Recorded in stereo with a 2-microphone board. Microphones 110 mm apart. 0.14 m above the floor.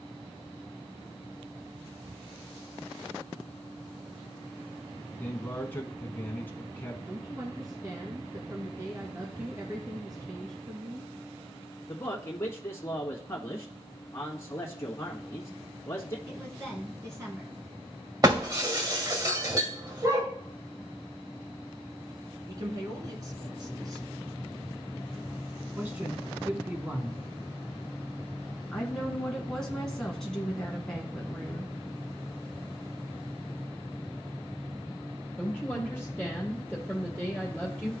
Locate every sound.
5.2 s a man speaking: 15° left (ahead or behind), 1.1 m
7.1 s a woman speaking: 30° right (ahead or behind), 1.7 m
11.9 s a man speaking: 25° left (ahead or behind), 1.5 m
16.3 s a woman speaking: 25° right (ahead or behind), 1.4 m
18.2 s breaking glass: 35° right (ahead or behind), 2.5 m
22.5 s a woman speaking: 35° right (ahead or behind), 1.7 m
25.8 s a man speaking: 15° right (ahead or behind), 1.7 m
28.7 s a woman speaking: 5° left (ahead or behind), 1.1 m
35.4 s a woman speaking: 10° right (ahead or behind), 2.5 m